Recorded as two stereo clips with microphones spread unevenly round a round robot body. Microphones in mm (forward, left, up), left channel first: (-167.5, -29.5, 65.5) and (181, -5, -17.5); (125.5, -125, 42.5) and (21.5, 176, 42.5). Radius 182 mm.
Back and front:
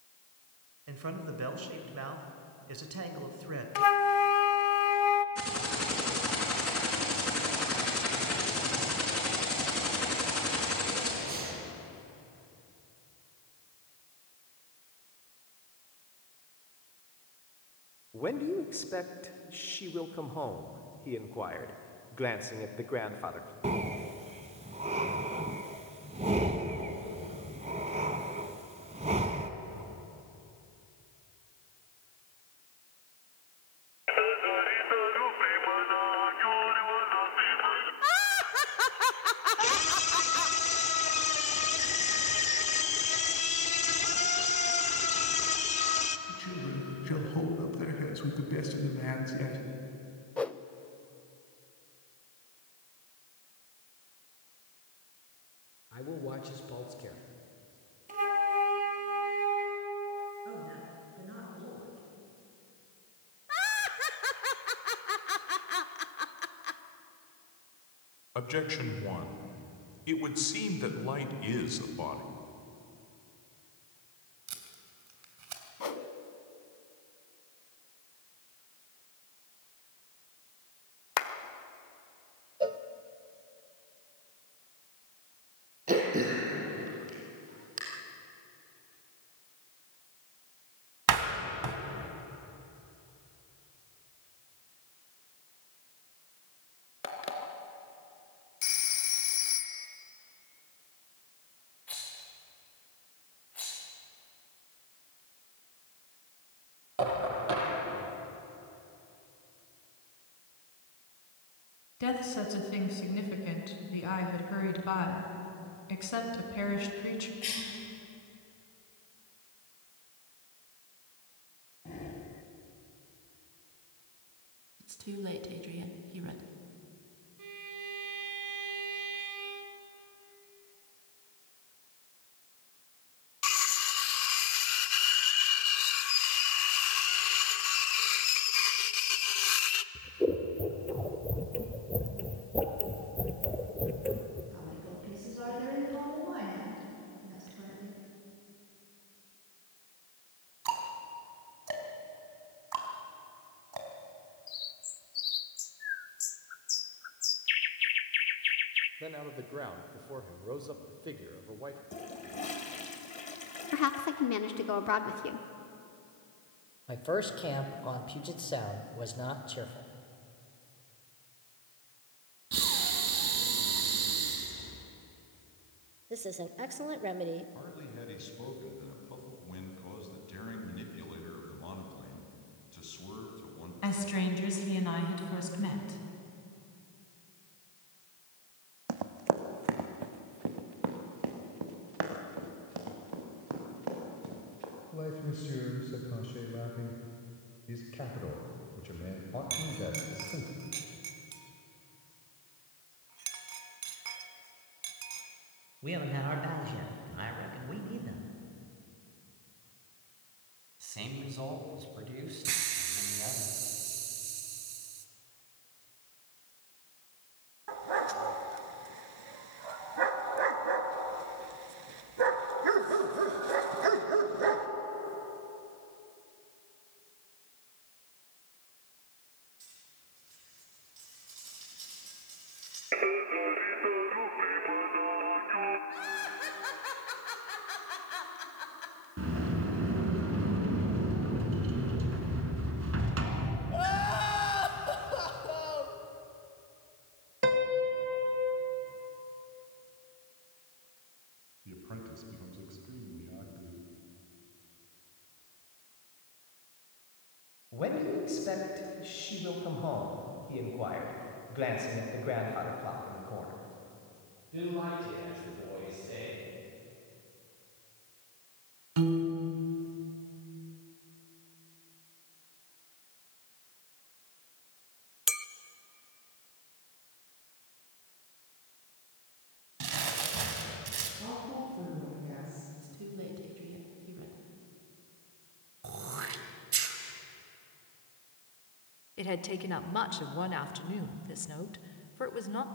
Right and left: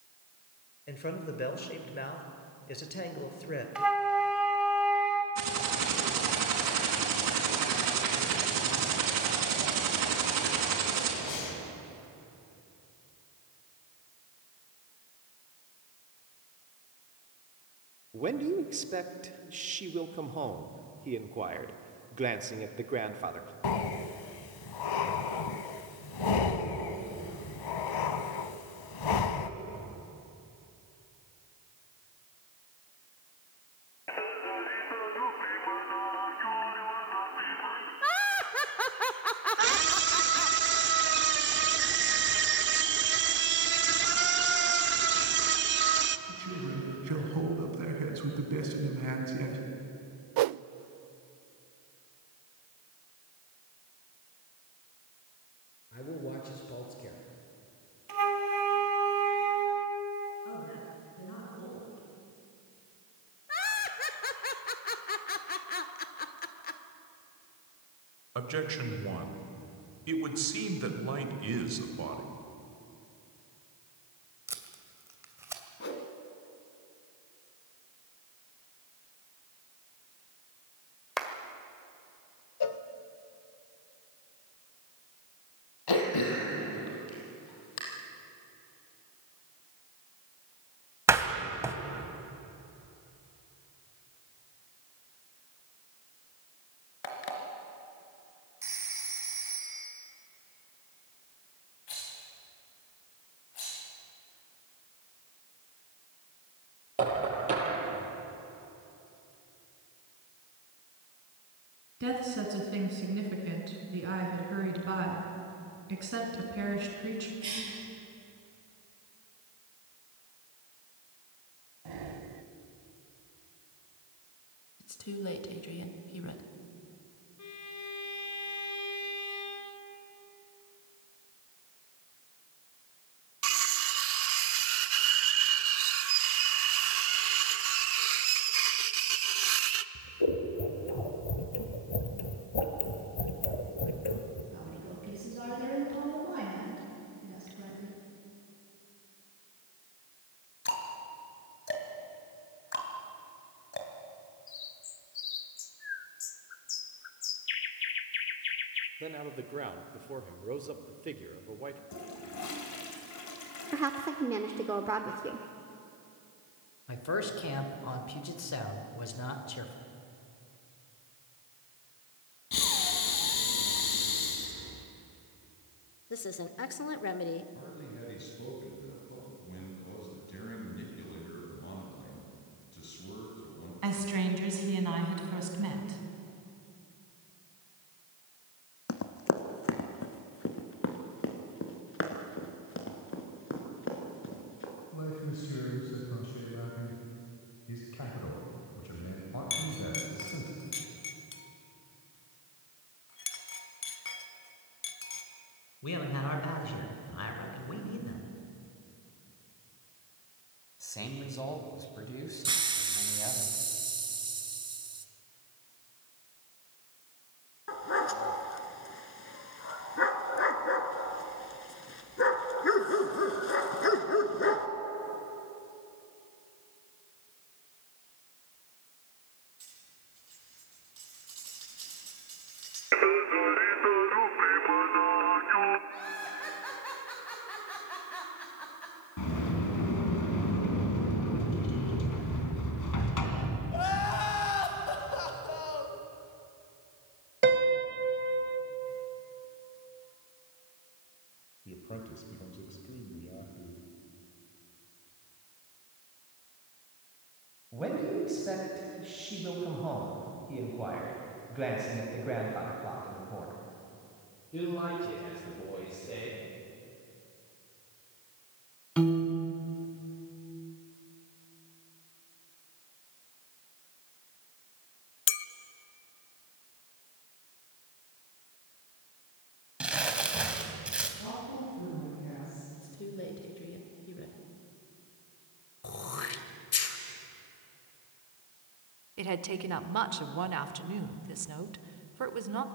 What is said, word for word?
In front of the bell-shaped mouth is a tangle of thread. When do you expect she will come home? He inquired, glancing at the grandfather. With the best of the hands yet. I will watch his pulse carefully. Oh, no, they're not old. Objection one. It would seem that light is a body. Death said a thing significant the eye had hurried by, except a perished creature. It's too late, Adrian, he read. Then out of the ground before him rose up the figure of a white horse. Perhaps I can manage to go abroad with you. My first camp on Puget Sound was not cheerful. This is an excellent remedy. Hardly had he spoken that a puff of wind caused the daring manipulator of the monoplane to swerve to one... As strangers, he and I had first met. Monsieur, said Planchet, laughing, is capital, which a man ought to invest sensibly. We haven't had our baths yet. I reckon we need them. Same result was produced in many others. The apprentice becomes extremely active. When do you expect she will come home? He inquired, glancing at the grandfather clock in the corner. Do like it, as the boys say. It had taken up much of one afternoon, this note, for it was not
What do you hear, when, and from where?
0.9 s a man speaking: 15° right, 2 m
3.8 s a flute: 165° right, 1.1 m
5.3 s typing on a keyboard: 95° left, 5 m
11.2 s breathing: 55° right, 2.5 m
18.1 s a man speaking: 80° left, 1.4 m
23.6 s breathing: 70° right, 1.0 m
34.1 s singing: 155° right, 0.8 m
38.0 s laughter: 150° right, 0.9 m
39.6 s a scream: 105° left, 1.2 m
46.3 s a man speaking: 150° left, 4.5 m
50.4 s a whoosh: 95° left, 0.5 m
55.9 s a man speaking: 125° right, 2 m
58.1 s a flute: 75° left, 3 m
60.5 s a woman speaking: 50° right, 6.5 m
63.5 s laughter: 115° right, 1.2 m
68.3 s a man speaking: 155° left, 2.5 m
74.5 s tape being pulled: 30° left, 2.5 m
75.8 s a whoosh: 130° right, 1.3 m
81.2 s a clap: 160° right, 1.7 m
82.6 s a cowbell: 65° right, 1.1 m
85.9 s throat clearing: 65° right, 4.5 m
91.1 s a door slam: 30° left, 2 m
97.0 s an alarm clock: 105° right, 2.5 m
98.6 s a phone ringing: 170° right, 2.5 m
101.9 s a rattle: 90° right, 7 m
107.0 s knocking: 45° left, 9.5 m
112.0 s a woman speaking: 170° left, 4 m
117.4 s a cough: 175° right, 8 m
121.8 s breathing: 110° left, 1.6 m
124.8 s a woman speaking: 35° right, 2.5 m
127.4 s a violin: 35° right, 2.5 m
133.4 s cutlery clinking: 135° left, 0.6 m
139.9 s scissors: 85° right, 2 m
144.5 s a woman speaking: 50° left, 5.5 m
150.7 s ticking: 15° right, 3 m
154.5 s a bird: 120° right, 0.7 m
159.0 s a man speaking: 55° left, 1.8 m
161.9 s a toilet flushing: 100° right, 2.5 m
163.7 s a woman speaking: 175° right, 1.1 m
166.9 s a man speaking: 90° right, 1.9 m
172.5 s breathing: 45° right, 2 m
176.1 s a woman speaking: 50° right, 1.2 m
177.6 s a man speaking: 130° right, 4 m
183.8 s a woman speaking: 140° left, 4.5 m
188.9 s running footsteps: 25° right, 1.3 m; by 194.7 s 20° right, 5 m
194.9 s a man speaking: 100° right, 2.5 m
199.5 s a clink: 20° right, 2 m
205.8 s a man speaking: 50° right, 2.5 m
210.8 s a man speaking: 10° left, 3.5 m
212.4 s a hiss: 35° left, 1.5 m
217.7 s a dog barking: 20° right, 1.4 m
229.6 s cutlery clinking: 60° left, 8.5 m
232.9 s singing: 65° left, 0.8 m
235.9 s laughter: 155° right, 4 m
239.2 s a sliding door: 45° right, 3 m
243.7 s crying: 95° right, 1.8 m
247.4 s a piano: 55° left, 2.5 m
251.7 s a man speaking: 5° right, 2.5 m
257.7 s a man speaking: 160° right, 3 m
264.5 s a man speaking: straight ahead, 8.5 m
269.0 s a piano: 15° left, 3.5 m
275.3 s a clink: 65° right, 0.6 m
279.8 s crumpling: 25° left, 3 m
281.2 s a woman speaking: 70° right, 8.5 m
282.7 s a woman speaking: 25° right, 2 m
285.8 s throat clearing: 35° right, 1.8 m
289.2 s a woman speaking: 120° left, 1.3 m